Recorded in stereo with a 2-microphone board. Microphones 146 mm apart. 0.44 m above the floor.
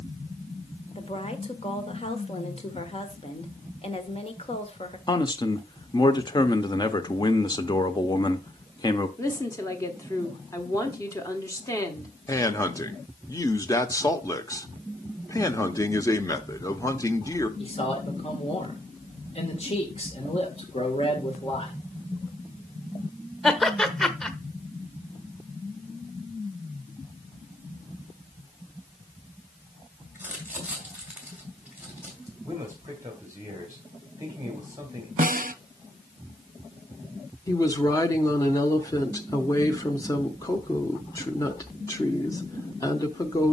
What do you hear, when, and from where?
0.9 s a woman speaking: 40° left (ahead or behind), 1.4 m
5.1 s a man speaking: 30° left (ahead or behind), 0.8 m
9.2 s a woman speaking: 20° left (ahead or behind), 1.3 m
12.3 s a man speaking: 20° left (ahead or behind), 0.8 m
17.6 s a man speaking: 40° left (ahead or behind), 1.6 m
23.4 s laughter: 5° left (ahead or behind), 1.0 m
30.1 s crumpling: 10° right (ahead or behind), 3.5 m
32.5 s a man speaking: 20° right (ahead or behind), 1.6 m
35.2 s a snare drum: 60° right (ahead or behind), 0.6 m
37.5 s a woman speaking: 20° left (ahead or behind), 0.9 m